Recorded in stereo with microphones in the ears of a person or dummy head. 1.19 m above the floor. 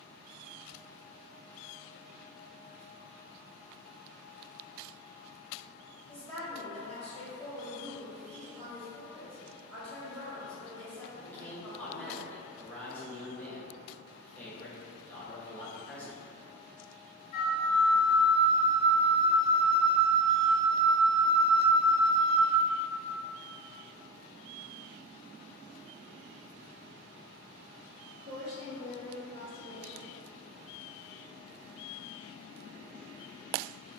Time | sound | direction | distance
6.1 | a woman speaking | 70° right (ahead or behind) | 1.3 m
11.2 | a man speaking | 10° left (ahead or behind) | 0.8 m
17.3 | a flute | 55° left (ahead or behind) | 0.6 m
28.2 | a woman speaking | 65° right (ahead or behind) | 1.0 m